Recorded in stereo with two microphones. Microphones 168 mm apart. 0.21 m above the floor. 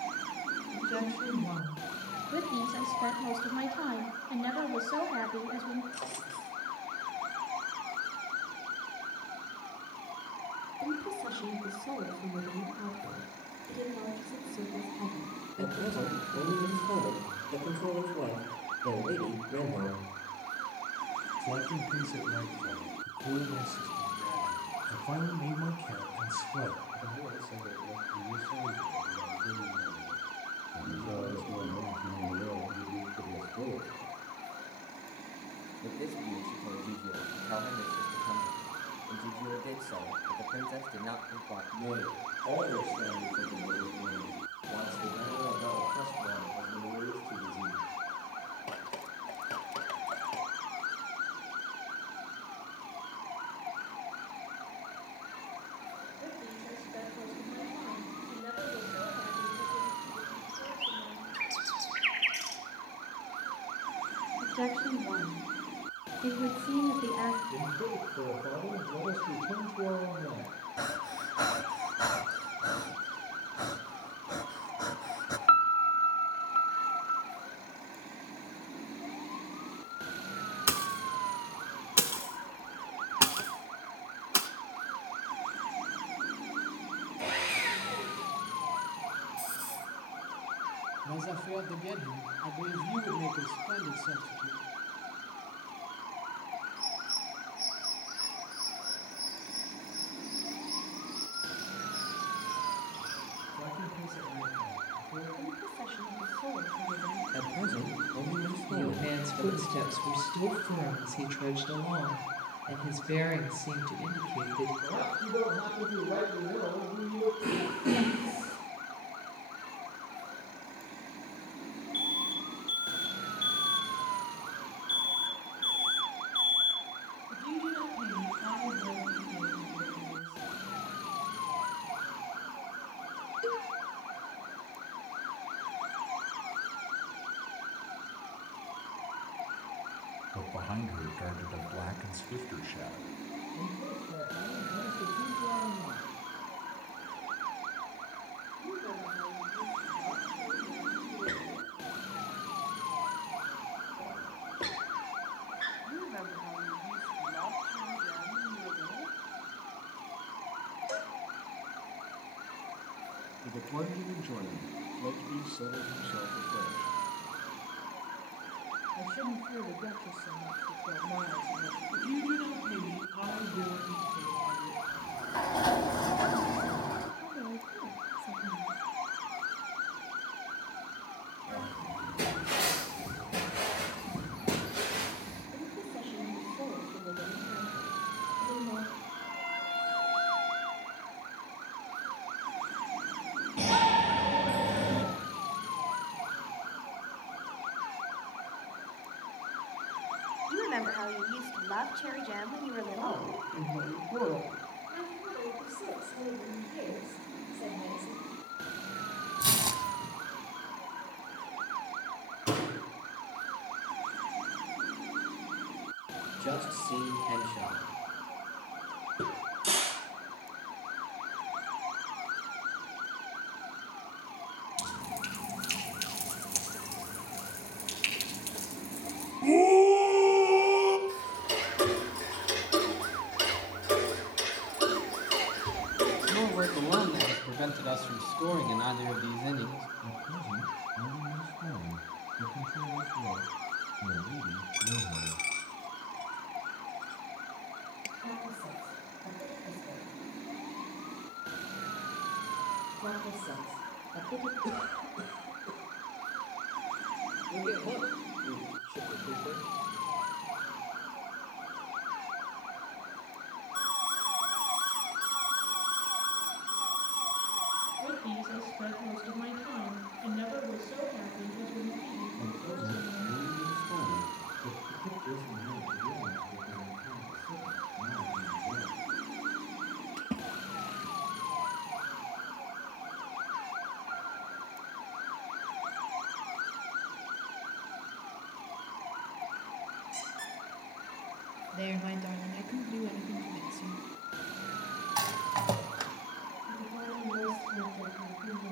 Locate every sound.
0.7 s a woman speaking: 20° left (ahead or behind), 2 m
2.3 s a woman speaking: 25° right (ahead or behind), 1.3 m
5.9 s a drawer: 45° left (ahead or behind), 0.6 m
10.8 s a woman speaking: 25° right (ahead or behind), 2 m
15.6 s a man speaking: 50° right (ahead or behind), 4 m
21.4 s a man speaking: 15° left (ahead or behind), 1.1 m
26.9 s a man speaking: 55° right (ahead or behind), 4 m
30.7 s a man speaking: 50° right (ahead or behind), 3 m
35.8 s a man speaking: 20° right (ahead or behind), 1.0 m
41.7 s a man speaking: 80° right, 7 m
48.7 s dripping: 45° left (ahead or behind), 0.5 m
56.2 s a woman speaking: 80° right, 8.5 m
60.5 s a bird: 45° right (ahead or behind), 2 m
64.4 s a woman speaking: 5° right (ahead or behind), 1.4 m
67.5 s a man speaking: 70° right (ahead or behind), 3.5 m
70.8 s breathing: 20° left (ahead or behind), 0.6 m
75.5 s a piano: 35° left (ahead or behind), 0.6 m
80.7 s a pop: 15° right (ahead or behind), 0.5 m
87.2 s sawing: 75° right (ahead or behind), 3 m
89.4 s a hiss: 30° right (ahead or behind), 1.4 m
91.0 s a man speaking: 5° left (ahead or behind), 1.1 m
96.8 s a bird: 75° right (ahead or behind), 5.5 m
103.5 s a man speaking: 25° right (ahead or behind), 2.5 m
105.4 s a woman speaking: 5° left (ahead or behind), 1.4 m
107.3 s a man speaking: 30° right (ahead or behind), 2.5 m
108.7 s a woman speaking: 70° right (ahead or behind), 3.5 m
114.8 s a man speaking: 80° right, 7.5 m
117.4 s throat clearing: 65° right (ahead or behind), 4 m
121.9 s an alarm: 10° right (ahead or behind), 2 m
127.3 s a woman speaking: 50° right (ahead or behind), 5 m
133.4 s a cowbell: 60° right (ahead or behind), 0.7 m
140.3 s a man speaking: 10° right (ahead or behind), 1.2 m
143.6 s a man speaking: 40° right (ahead or behind), 3.5 m
148.6 s a woman speaking: 60° right (ahead or behind), 5.5 m
151.3 s a squeak: 45° right (ahead or behind), 2.5 m
155.8 s a woman speaking: 15° right (ahead or behind), 1.1 m
160.9 s a cowbell: 80° right, 0.7 m
163.4 s a man speaking: 5° right (ahead or behind), 1.2 m
168.9 s a woman speaking: 65° right (ahead or behind), 3.5 m
171.9 s a woman speaking: 60° right (ahead or behind), 2.5 m
174.9 s a sliding door: 25° left (ahead or behind), 0.7 m
177.2 s a woman speaking: 20° right (ahead or behind), 1.0 m
181.5 s footsteps: 75° right (ahead or behind), 7.5 m; by 185.4 s 85° right, 8.5 m
185.5 s a woman speaking: 35° right (ahead or behind), 3.5 m
189.0 s a violin: 60° right (ahead or behind), 6.5 m
193.6 s a shout: 45° right (ahead or behind), 1.9 m
200.5 s a woman speaking: centre (ahead or behind), 1.2 m
203.0 s a man speaking: 10° right (ahead or behind), 1.1 m
204.9 s a woman speaking: 55° right (ahead or behind), 5.5 m
209.4 s tearing paper: 25° right (ahead or behind), 1.0 m
212.5 s a door slam: 50° right (ahead or behind), 3.5 m
216.4 s a man speaking: 55° right (ahead or behind), 3 m
219.2 s a crack: 40° right (ahead or behind), 1.6 m
224.8 s dripping: 70° right (ahead or behind), 2.5 m
229.4 s a scream: 15° right (ahead or behind), 1.3 m
231.1 s ticking: 50° right (ahead or behind), 4.5 m
236.3 s a man speaking: 25° right (ahead or behind), 1.2 m
240.0 s a man speaking: 35° left (ahead or behind), 2 m
244.7 s a dropped coin: 55° left (ahead or behind), 0.5 m
248.2 s a woman speaking: 60° right (ahead or behind), 8 m
253.0 s a woman speaking: 65° right (ahead or behind), 4.5 m
254.6 s a cough: 80° right, 7.5 m
257.5 s a man speaking: 45° right (ahead or behind), 4 m
263.8 s an alarm: 45° right (ahead or behind), 4.5 m
268.0 s a woman speaking: 20° right (ahead or behind), 3.5 m
272.4 s a man speaking: 35° right (ahead or behind), 2 m
274.9 s a man speaking: 80° right, 7.5 m
280.2 s a splash: 50° right (ahead or behind), 0.8 m
284.1 s a piano: 40° right (ahead or behind), 3 m
290.1 s a squeak: 50° right (ahead or behind), 3.5 m
291.7 s a woman speaking: 45° right (ahead or behind), 1.6 m
295.2 s a rattle: 25° right (ahead or behind), 0.7 m
296.7 s a woman speaking: 80° right, 8 m